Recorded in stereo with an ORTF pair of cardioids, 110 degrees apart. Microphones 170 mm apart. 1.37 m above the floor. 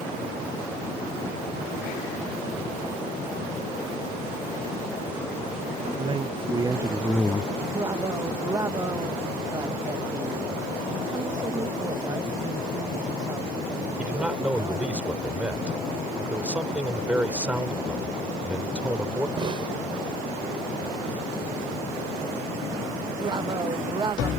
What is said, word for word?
He did not know in the least what they meant. There was something in the very sound of them, and in the tone of what they were. Bravo, bravo.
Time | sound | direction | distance
5.8 | a man speaking | 40° right | ?
7.7 | a woman speaking | 20° right | ?
14.0 | a man speaking | 10° right | ?
19.4 | a snare drum | 30° right | ?
23.2 | a woman speaking | 30° right | ?